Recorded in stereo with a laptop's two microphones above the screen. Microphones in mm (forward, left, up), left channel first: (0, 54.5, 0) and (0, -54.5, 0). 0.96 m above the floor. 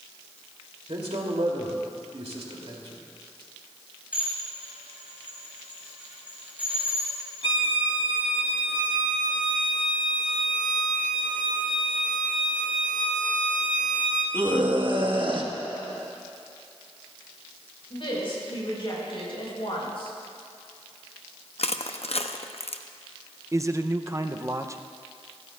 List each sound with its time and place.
0.9 s a man speaking: 75° right (ahead or behind), 2.5 m
4.1 s dishes clattering: 15° right (ahead or behind), 4 m
7.4 s a violin: 65° left (ahead or behind), 1.6 m
14.3 s a scream: 50° right (ahead or behind), 1.4 m
17.9 s a woman speaking: 55° left (ahead or behind), 4.5 m
21.6 s crushing: 70° left (ahead or behind), 0.6 m
23.5 s a man speaking: 30° right (ahead or behind), 0.5 m